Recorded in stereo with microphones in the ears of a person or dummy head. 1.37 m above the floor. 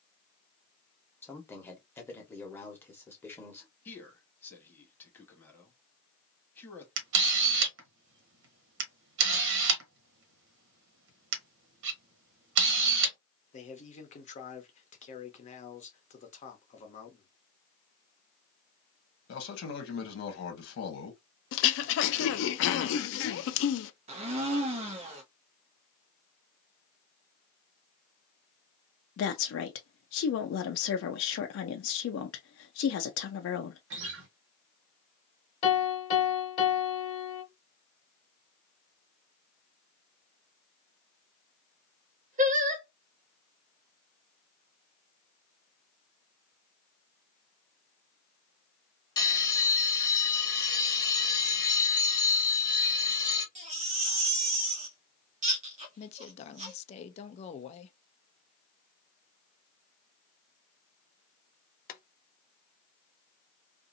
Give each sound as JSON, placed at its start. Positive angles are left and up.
{"t": 1.2, "sound": "a man speaking", "side_deg": 10, "distance_m": 1.0}
{"t": 3.9, "sound": "a man speaking", "side_deg": 10, "distance_m": 1.2}
{"t": 7.0, "sound": "a camera shutter", "side_deg": -70, "distance_m": 1.1}
{"t": 13.5, "sound": "a man speaking", "side_deg": 40, "distance_m": 0.9}
{"t": 19.3, "sound": "a man speaking", "side_deg": 65, "distance_m": 0.9}
{"t": 21.5, "sound": "throat clearing", "side_deg": 70, "distance_m": 0.5}
{"t": 24.1, "sound": "a blender", "side_deg": -35, "distance_m": 0.7}
{"t": 29.2, "sound": "a woman speaking", "side_deg": 70, "distance_m": 0.5}
{"t": 33.9, "sound": "a guitar", "side_deg": -65, "distance_m": 0.9}
{"t": 35.6, "sound": "a piano", "side_deg": 40, "distance_m": 1.2}
{"t": 42.4, "sound": "singing", "side_deg": -40, "distance_m": 0.7}
{"t": 49.2, "sound": "a bell", "side_deg": 20, "distance_m": 1.2}
{"t": 53.5, "sound": "a baby crying", "side_deg": -35, "distance_m": 0.8}
{"t": 56.0, "sound": "a woman speaking", "side_deg": 35, "distance_m": 0.5}
{"t": 61.9, "sound": "boiling", "side_deg": 45, "distance_m": 0.5}